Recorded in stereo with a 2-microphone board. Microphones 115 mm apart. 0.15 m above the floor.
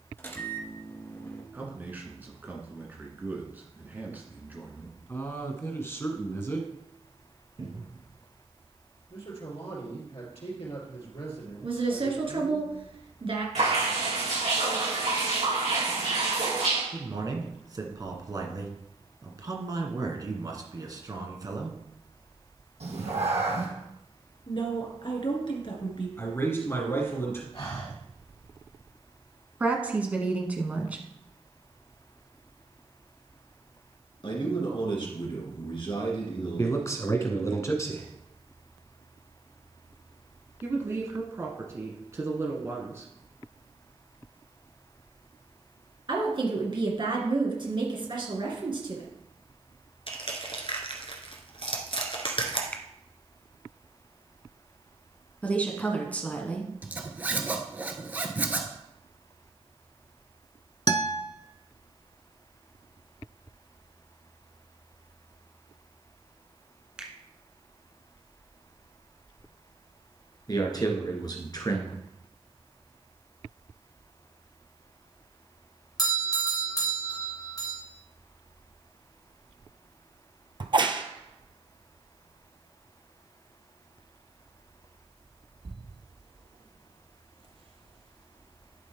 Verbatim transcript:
Combinations of complementary goods enhance the enjoyment. Ah, uh, that is certain, is it? Mister Tremonti had taken up his residence. Was it a social trouble? That. Good morning, said Paul politely. Upon my word, you must be a strong fellow. No, I don't think that would be. I raised my rifle and. Perhaps he's been eating too much. I knew an honest widow who resided in the... He looks a regular little gypsy. He would leave her property to the little ones. I don't think it would be a bad move to make a special reference to them. Alicia colored slightly. The artillery was in trim.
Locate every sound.
0.2 s a microwave: 20° left (ahead or behind), 1.5 m
1.5 s a man speaking: 15° right (ahead or behind), 1.6 m
5.1 s a man speaking: 20° left (ahead or behind), 1.0 m
7.6 s a cupboard door: 45° right (ahead or behind), 2 m
9.1 s a man speaking: 60° left (ahead or behind), 3.5 m
11.6 s a woman speaking: 55° right (ahead or behind), 1.9 m
13.6 s dripping: 80° right, 3 m
16.9 s a man speaking: 35° right (ahead or behind), 1.4 m
22.8 s a cat meowing: 75° right (ahead or behind), 2.0 m
24.5 s a woman speaking: 50° left (ahead or behind), 2.0 m
26.2 s a man speaking: 20° left (ahead or behind), 2.5 m
27.5 s breathing: 55° left (ahead or behind), 3 m
29.6 s a woman speaking: 15° right (ahead or behind), 1.1 m
34.2 s a man speaking: 45° left (ahead or behind), 2.5 m
36.6 s a man speaking: 25° left (ahead or behind), 1.2 m
40.6 s a woman speaking: 25° right (ahead or behind), 1.3 m
46.1 s a woman speaking: 45° right (ahead or behind), 2 m
50.1 s crushing: 50° left (ahead or behind), 1.3 m
52.7 s a finger snap: 15° left (ahead or behind), 0.8 m
55.4 s a woman speaking: 15° left (ahead or behind), 1.2 m
56.8 s a zipper: 15° right (ahead or behind), 1.0 m
60.9 s a guitar: 40° left (ahead or behind), 1.0 m
67.0 s a finger snap: 10° right (ahead or behind), 1.1 m
70.5 s a man speaking: 35° left (ahead or behind), 1.7 m
76.0 s a doorbell: 35° left (ahead or behind), 1.8 m
80.6 s a crack: 45° right (ahead or behind), 0.7 m
85.7 s a thud: 50° right (ahead or behind), 1.6 m